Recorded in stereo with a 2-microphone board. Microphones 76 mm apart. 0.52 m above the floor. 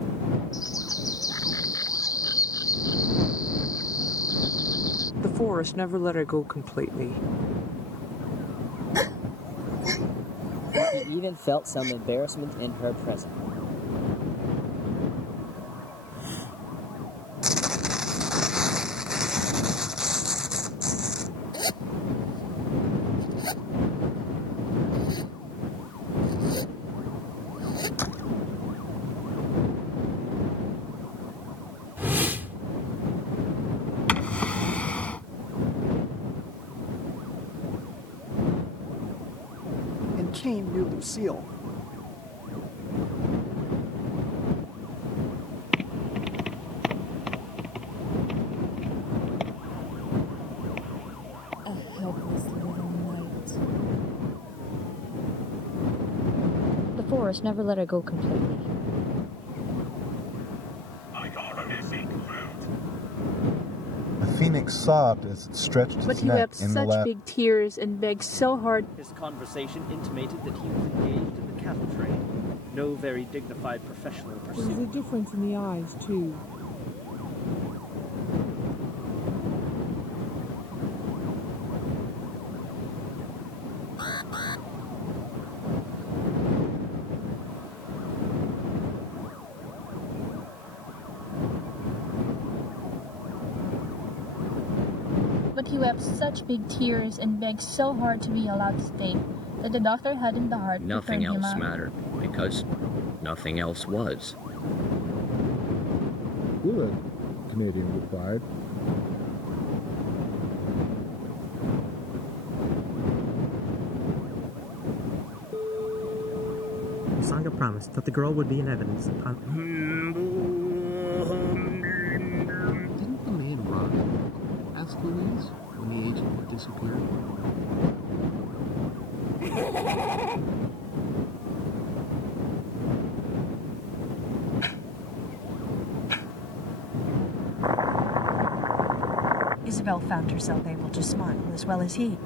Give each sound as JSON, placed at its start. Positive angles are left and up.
{"t": 0.5, "sound": "a bird", "side_deg": 50}
{"t": 5.2, "sound": "a woman speaking", "side_deg": 30}
{"t": 8.9, "sound": "a gasp", "side_deg": -45}
{"t": 10.9, "sound": "a man speaking", "side_deg": 40}
{"t": 16.1, "sound": "a whoosh", "side_deg": -30}
{"t": 17.4, "sound": "tearing paper", "side_deg": -10}
{"t": 21.5, "sound": "a zipper", "side_deg": 75}
{"t": 28.0, "sound": "a door slam", "side_deg": 30}
{"t": 32.0, "sound": "a whoosh", "side_deg": -25}
{"t": 34.1, "sound": "a drawer", "side_deg": 20}
{"t": 40.2, "sound": "a woman speaking", "side_deg": 0}
{"t": 45.7, "sound": "typing on a keyboard", "side_deg": -5}
{"t": 51.6, "sound": "a woman speaking", "side_deg": 85}
{"t": 57.0, "sound": "a woman speaking", "side_deg": -15}
{"t": 61.1, "sound": "whispering", "side_deg": 35}
{"t": 64.2, "sound": "a man speaking", "side_deg": -55}
{"t": 66.1, "sound": "a woman speaking", "side_deg": 40}
{"t": 69.0, "sound": "a man speaking", "side_deg": -10}
{"t": 74.6, "sound": "a woman speaking", "side_deg": 25}
{"t": 84.0, "sound": "an alarm", "side_deg": 80}
{"t": 95.5, "sound": "a woman speaking", "side_deg": -75}
{"t": 100.8, "sound": "a man speaking", "side_deg": 5}
{"t": 106.6, "sound": "a man speaking", "side_deg": 75}
{"t": 115.5, "sound": "a bell", "side_deg": -75}
{"t": 117.2, "sound": "a man speaking", "side_deg": -35}
{"t": 119.5, "sound": "singing", "side_deg": -30}
{"t": 123.0, "sound": "a man speaking", "side_deg": 80}
{"t": 129.4, "sound": "laughter", "side_deg": 30}
{"t": 134.6, "sound": "a whoosh", "side_deg": 40}
{"t": 137.6, "sound": "chopping", "side_deg": -65}
{"t": 139.7, "sound": "a woman speaking", "side_deg": 5}